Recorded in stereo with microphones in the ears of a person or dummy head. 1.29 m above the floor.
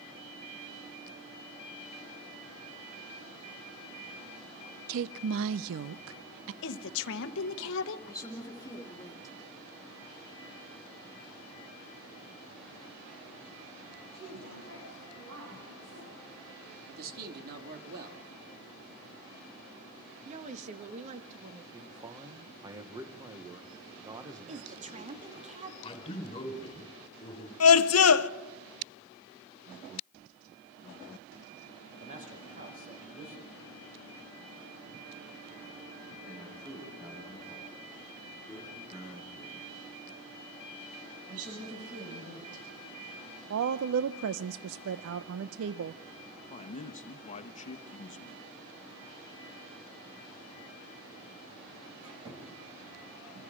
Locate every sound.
4.9 s a woman speaking: 70° right (ahead or behind), 0.6 m
6.6 s a woman speaking: 70° left (ahead or behind), 1.0 m
8.1 s a woman speaking: 15° left (ahead or behind), 3 m
14.1 s a woman speaking: 75° right (ahead or behind), 9 m
16.9 s a man speaking: 55° right (ahead or behind), 3 m
20.2 s a woman speaking: 35° right (ahead or behind), 1.5 m
21.7 s a man speaking: 25° right (ahead or behind), 1.2 m
24.5 s a woman speaking: 40° right (ahead or behind), 2.0 m
25.8 s a man speaking: 30° left (ahead or behind), 4.5 m
27.6 s a scream: 75° left (ahead or behind), 0.7 m
31.9 s a man speaking: 45° right (ahead or behind), 5 m
36.2 s a man speaking: 15° right (ahead or behind), 10 m
41.3 s a woman speaking: 45° right (ahead or behind), 7.5 m
43.5 s a woman speaking: 80° right, 0.6 m
46.5 s a man speaking: 35° left (ahead or behind), 1.2 m
51.9 s a squeak: 25° right (ahead or behind), 5 m